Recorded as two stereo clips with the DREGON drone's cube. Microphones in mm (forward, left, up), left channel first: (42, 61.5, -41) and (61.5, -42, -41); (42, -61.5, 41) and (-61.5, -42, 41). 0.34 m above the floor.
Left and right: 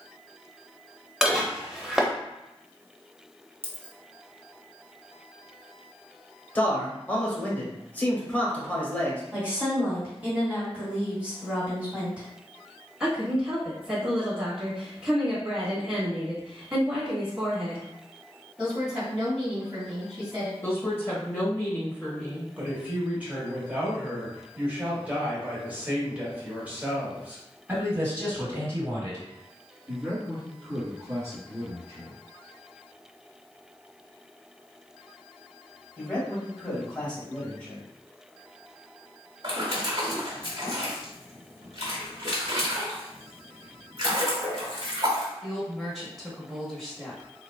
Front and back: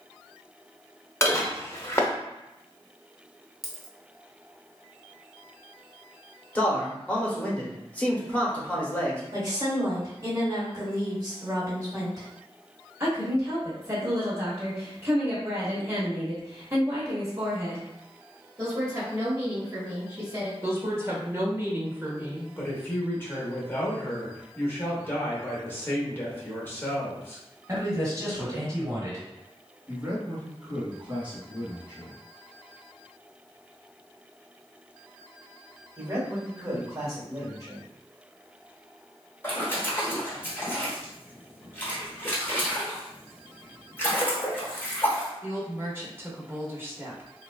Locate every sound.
1.2 s dishes clattering: 5° right, 0.6 m
3.6 s a dropped coin: 100° right, 0.8 m
6.5 s a man speaking: 45° left, 0.9 m
9.3 s a woman speaking: 150° right, 1.8 m
13.0 s a woman speaking: 155° right, 1.2 m
18.6 s a woman speaking: 150° right, 1.3 m
20.6 s a woman speaking: 140° left, 1.0 m
22.6 s a woman speaking: 35° right, 1.0 m
27.7 s a man speaking: 135° right, 1.9 m
29.9 s a man speaking: 120° right, 1.5 m
36.0 s a man speaking: 165° left, 1.7 m
39.4 s a splash: 75° right, 1.1 m
45.4 s a woman speaking: 170° right, 1.0 m